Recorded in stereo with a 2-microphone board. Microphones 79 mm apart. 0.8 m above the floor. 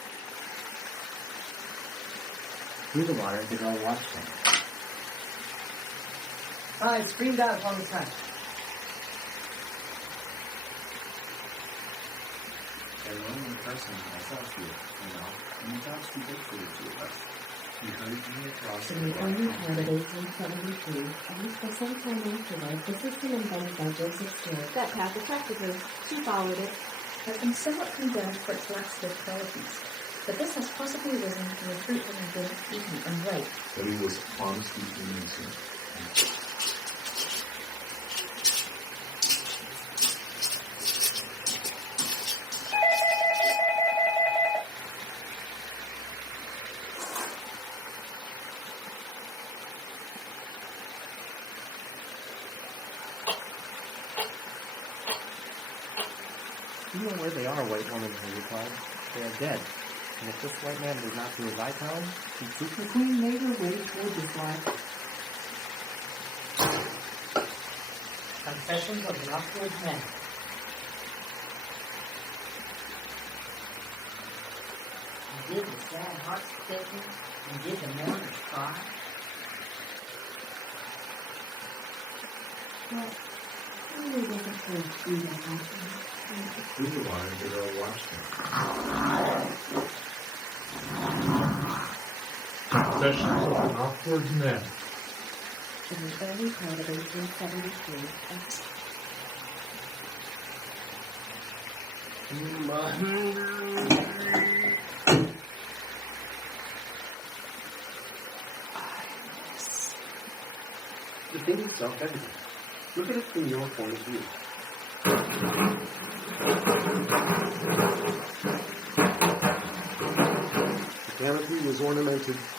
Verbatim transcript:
Through the water, the girl watched him. I screamed out upon the side. A lonely person myself here, you know, and he thought too big for the two of us. He hurried me across the water. In eighteen seventy-two, at least for some time afterward, the system invented by Joseph Stewart that path attracted us. She followed it. Has been somewhat condemned for its laxative qualities, but this has possibly arisen from the fruit that has been eaten and ripe. But he was honestly innocent. You know where they are, white woman, he replied. They are dead. And if this white man does not do as I tell him, he took the queen made her way toward this life. Confessions of an Awkward Man. And did the sad heart thicken, and did the mourners cry? Well, I really wasn't going to do that often. Through the water, the girl watched him. Confessions of an Awkward Man. In the early part of eighteen seventy-three, the thing is self-evident. Look at it from your point of view. The canopy was ornamented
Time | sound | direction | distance
2.9 | a man speaking | 10° left (ahead or behind) | 0.8 m
4.4 | a camera shutter | 65° left (ahead or behind) | 0.7 m
6.8 | a man speaking | 25° right (ahead or behind) | 1.3 m
13.0 | a man speaking | centre (ahead or behind) | 3 m
18.9 | a woman speaking | 15° left (ahead or behind) | 0.9 m
24.8 | a woman speaking | 45° right (ahead or behind) | 0.7 m
27.3 | a woman speaking | 10° left (ahead or behind) | 1.1 m
33.7 | a man speaking | 40° left (ahead or behind) | 1.2 m
36.1 | writing | 15° left (ahead or behind) | 1.6 m
42.7 | a doorbell | 10° left (ahead or behind) | 2 m
47.0 | crushing | 5° right (ahead or behind) | 2.5 m
53.3 | ticking | 20° left (ahead or behind) | 0.5 m
56.9 | a man speaking | 30° right (ahead or behind) | 0.5 m
62.8 | a woman speaking | 25° left (ahead or behind) | 1.3 m
64.7 | chopping | 15° right (ahead or behind) | 1.7 m
66.6 | a gunshot | 55° right (ahead or behind) | 0.8 m
68.4 | a man speaking | 5° right (ahead or behind) | 2.0 m
75.3 | a man speaking | 10° right (ahead or behind) | 2.5 m
78.1 | a snare drum | centre (ahead or behind) | 1.0 m
82.9 | a woman speaking | 20° left (ahead or behind) | 1.8 m
86.8 | a man speaking | 5° right (ahead or behind) | 3 m
88.3 | a zipper | 20° left (ahead or behind) | 1.6 m
92.7 | a man speaking | 10° left (ahead or behind) | 2.5 m
95.9 | a woman speaking | 20° right (ahead or behind) | 0.7 m
98.5 | cutlery clinking | 10° left (ahead or behind) | 3 m
102.3 | singing | 70° right (ahead or behind) | 0.5 m
103.8 | a door slam | 35° right (ahead or behind) | 1.1 m
108.8 | whispering | 5° left (ahead or behind) | 1.1 m
111.3 | a man speaking | 20° left (ahead or behind) | 1.4 m
115.0 | a rattle | 20° right (ahead or behind) | 1.1 m
121.1 | a man speaking | 50° right (ahead or behind) | 0.6 m